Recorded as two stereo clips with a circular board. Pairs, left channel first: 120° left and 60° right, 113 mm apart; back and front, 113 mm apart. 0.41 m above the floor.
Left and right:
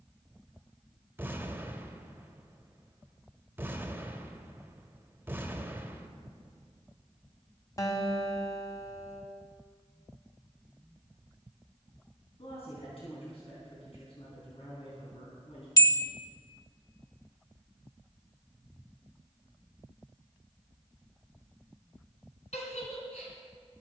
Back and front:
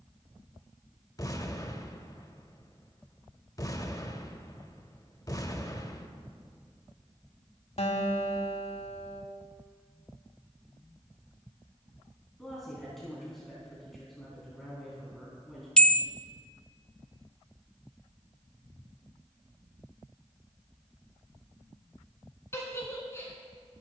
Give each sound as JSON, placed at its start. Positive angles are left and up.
{"t": 1.2, "sound": "an explosion", "azimuth_deg": -130, "distance_m": 1.1}
{"t": 7.8, "sound": "a guitar", "azimuth_deg": 175, "distance_m": 1.4}
{"t": 12.4, "sound": "a woman speaking", "azimuth_deg": 90, "distance_m": 4.0}
{"t": 15.8, "sound": "a bell", "azimuth_deg": 105, "distance_m": 0.5}
{"t": 22.5, "sound": "a giggle", "azimuth_deg": 115, "distance_m": 3.0}